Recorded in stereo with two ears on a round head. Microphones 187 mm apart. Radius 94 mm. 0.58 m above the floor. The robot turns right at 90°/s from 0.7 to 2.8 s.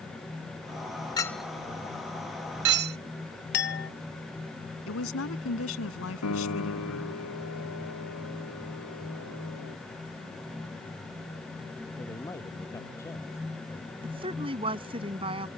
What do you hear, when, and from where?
1.2 s a clink: 20° left (ahead or behind); by 3.0 s 50° right (ahead or behind)
3.5 s a clink: 50° left (ahead or behind)
4.9 s a woman speaking: 70° left (ahead or behind)
6.2 s a piano: 85° left
12.0 s a man speaking: 15° left (ahead or behind)
14.0 s a woman speaking: 25° right (ahead or behind)